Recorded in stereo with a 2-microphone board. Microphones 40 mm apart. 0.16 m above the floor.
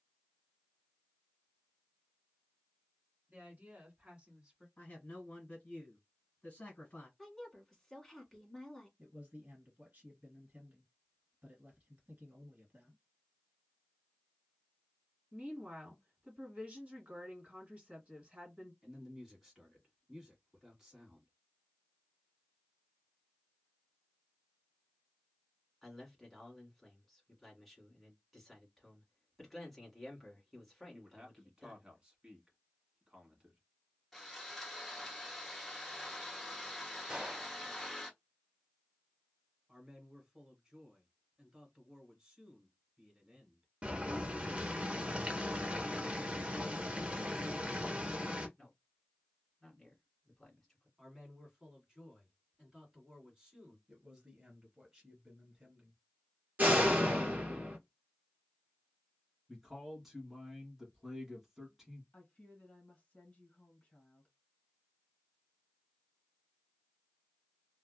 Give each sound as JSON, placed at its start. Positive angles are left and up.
{"t": 3.3, "sound": "a woman speaking", "side_deg": -45, "distance_m": 1.6}
{"t": 4.8, "sound": "a man speaking", "side_deg": 30, "distance_m": 1.5}
{"t": 7.2, "sound": "a woman speaking", "side_deg": 5, "distance_m": 1.2}
{"t": 9.0, "sound": "a man speaking", "side_deg": -40, "distance_m": 1.9}
{"t": 15.3, "sound": "a woman speaking", "side_deg": -35, "distance_m": 1.9}
{"t": 18.8, "sound": "a man speaking", "side_deg": -15, "distance_m": 1.5}
{"t": 25.8, "sound": "a man speaking", "side_deg": 0, "distance_m": 1.3}
{"t": 30.9, "sound": "a man speaking", "side_deg": -20, "distance_m": 1.2}
{"t": 34.1, "sound": "sawing", "side_deg": 5, "distance_m": 1.2}
{"t": 37.1, "sound": "a gunshot", "side_deg": -25, "distance_m": 0.9}
{"t": 39.7, "sound": "a man speaking", "side_deg": -25, "distance_m": 1.4}
{"t": 43.8, "sound": "boiling", "side_deg": -30, "distance_m": 0.8}
{"t": 48.6, "sound": "a man speaking", "side_deg": 5, "distance_m": 1.4}
{"t": 51.0, "sound": "a man speaking", "side_deg": -20, "distance_m": 1.8}
{"t": 53.9, "sound": "a man speaking", "side_deg": -15, "distance_m": 1.1}
{"t": 56.6, "sound": "a door slam", "side_deg": -40, "distance_m": 1.3}
{"t": 59.5, "sound": "a man speaking", "side_deg": -5, "distance_m": 1.6}
{"t": 62.1, "sound": "a woman speaking", "side_deg": 35, "distance_m": 1.6}